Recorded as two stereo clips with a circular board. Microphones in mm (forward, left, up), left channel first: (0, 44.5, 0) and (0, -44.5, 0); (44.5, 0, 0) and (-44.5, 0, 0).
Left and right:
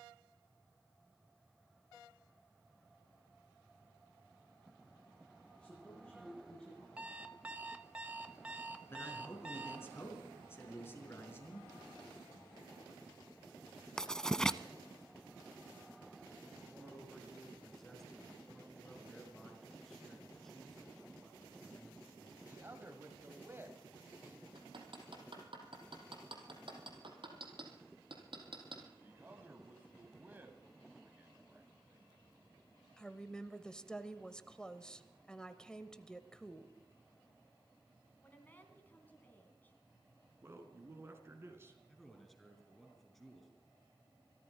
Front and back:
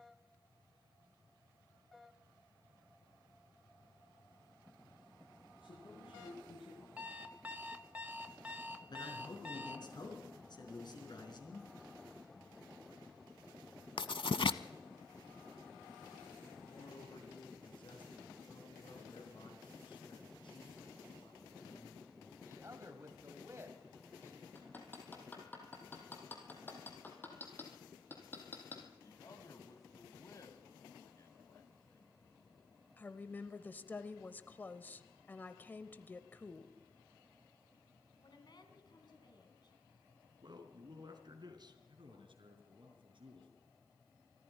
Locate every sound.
5.6 s a man speaking: 10° left, 8.5 m
7.0 s an alarm clock: 140° right, 0.7 m
8.9 s a man speaking: 30° left, 4 m
14.0 s writing: 5° left, 0.6 m
16.6 s a man speaking: 5° left, 3.5 m
22.5 s a man speaking: 140° right, 1.4 m
24.6 s hammering: 65° right, 3 m
29.0 s a man speaking: 30° right, 1.3 m
33.0 s a woman speaking: 25° left, 0.9 m
38.2 s a woman speaking: 25° left, 3 m
40.4 s a man speaking: 150° right, 3 m
41.9 s a man speaking: straight behind, 5 m